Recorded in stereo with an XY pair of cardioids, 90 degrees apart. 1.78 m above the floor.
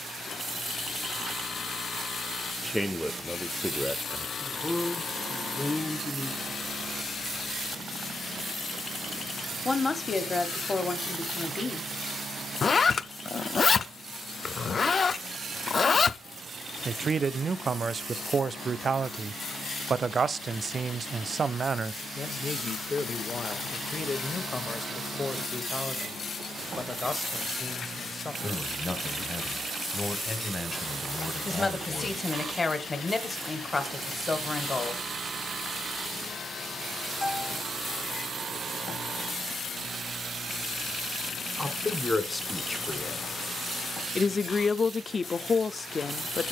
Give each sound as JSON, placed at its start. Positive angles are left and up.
{"t": 2.6, "sound": "a man speaking", "azimuth_deg": 0, "distance_m": 0.5}
{"t": 4.4, "sound": "a man speaking", "azimuth_deg": 20, "distance_m": 1.7}
{"t": 9.7, "sound": "a woman speaking", "azimuth_deg": 30, "distance_m": 1.6}
{"t": 12.6, "sound": "a zipper", "azimuth_deg": 40, "distance_m": 0.6}
{"t": 16.9, "sound": "a man speaking", "azimuth_deg": -45, "distance_m": 0.5}
{"t": 22.1, "sound": "a man speaking", "azimuth_deg": 40, "distance_m": 1.2}
{"t": 23.7, "sound": "a man speaking", "azimuth_deg": 30, "distance_m": 1.2}
{"t": 28.4, "sound": "a man speaking", "azimuth_deg": 25, "distance_m": 1.7}
{"t": 31.4, "sound": "a woman speaking", "azimuth_deg": 30, "distance_m": 1.7}
{"t": 37.2, "sound": "a piano", "azimuth_deg": 30, "distance_m": 1.9}
{"t": 41.6, "sound": "a man speaking", "azimuth_deg": 20, "distance_m": 1.7}
{"t": 44.1, "sound": "a woman speaking", "azimuth_deg": 35, "distance_m": 0.6}